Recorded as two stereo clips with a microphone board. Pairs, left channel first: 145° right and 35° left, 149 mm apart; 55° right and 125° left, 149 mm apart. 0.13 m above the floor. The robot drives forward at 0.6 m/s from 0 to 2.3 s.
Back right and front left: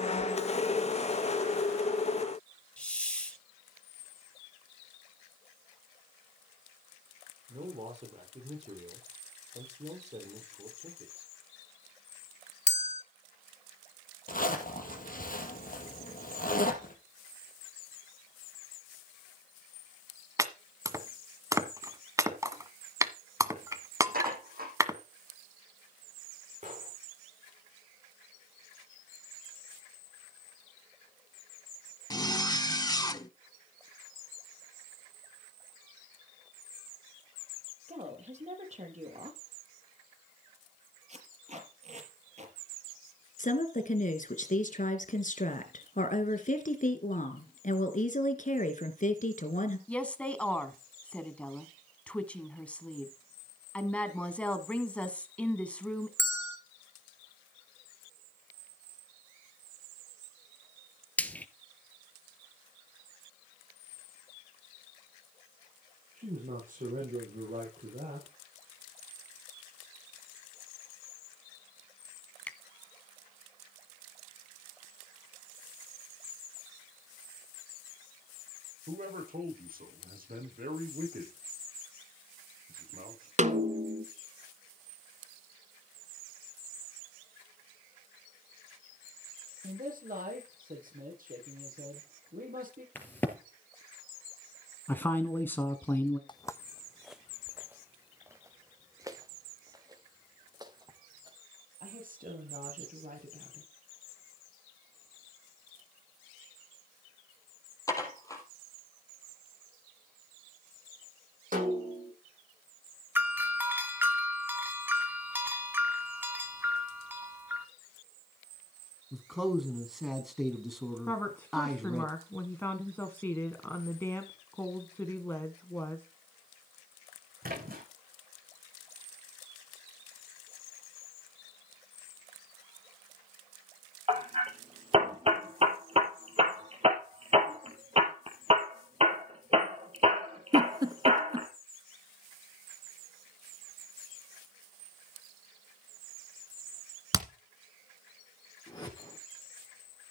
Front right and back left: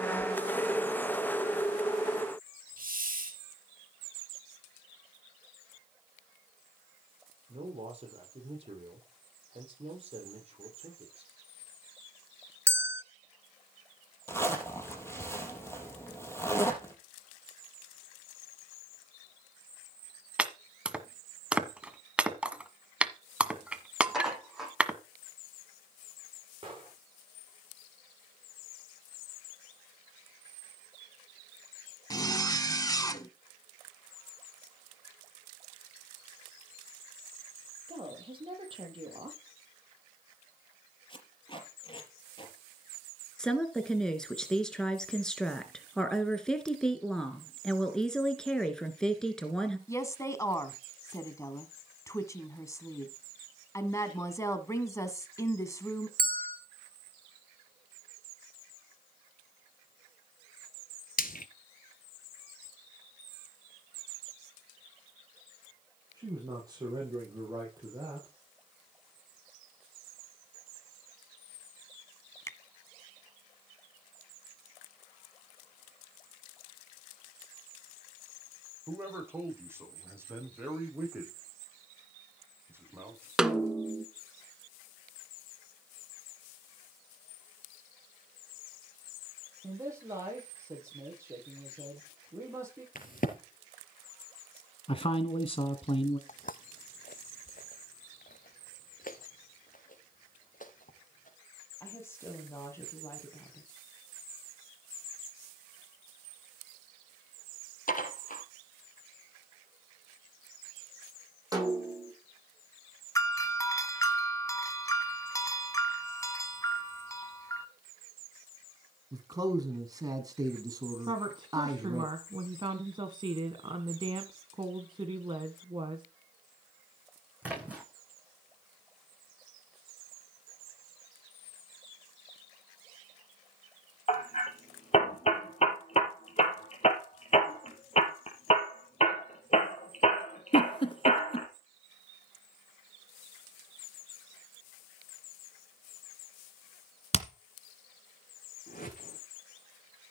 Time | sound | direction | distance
0.2 | a squeak | 40° left | 7.5 m
2.8 | a hiss | 130° left | 2 m
7.5 | a man speaking | 75° left | 6.5 m
12.7 | a bell | 165° right | 0.6 m
14.3 | a zipper | 130° right | 3 m
20.4 | chopping | 55° left | 1.4 m
24.1 | dishes clattering | 40° left | 5.5 m
26.6 | an explosion | 70° left | 10 m
32.1 | a zipper | 100° right | 0.8 m
37.9 | a woman speaking | 70° left | 5 m
41.1 | tape being pulled | straight ahead | 4.5 m
43.4 | a woman speaking | 140° right | 2.5 m
49.9 | a woman speaking | 80° right | 1.6 m
56.2 | a bell | 105° left | 2 m
61.2 | frying | 65° right | 1.0 m
66.1 | a man speaking | 60° left | 6 m
72.5 | a finger snap | 80° right | 1.0 m
78.9 | a man speaking | 50° left | 7 m
83.4 | a snare drum | 40° left | 1.4 m
89.6 | a man speaking | 55° left | 6.5 m
93.0 | a crack | 70° right | 4.5 m
94.9 | a man speaking | 75° right | 1.3 m
96.3 | footsteps | 90° right | 0.5 m
101.8 | a woman speaking | 15° left | 6 m
107.9 | dishes clattering | 75° right | 3.5 m
111.5 | a snare drum | 60° left | 7 m
113.2 | a doorbell | 20° right | 1.6 m
119.1 | a man speaking | 120° left | 1.6 m
121.1 | a woman speaking | 145° left | 1.6 m
127.4 | a splash | 45° left | 7 m
134.1 | hammering | 15° right | 3 m
140.5 | a giggle | 20° right | 1.0 m
147.1 | hammering | 25° right | 1.9 m
148.7 | a whoosh | 80° right | 4 m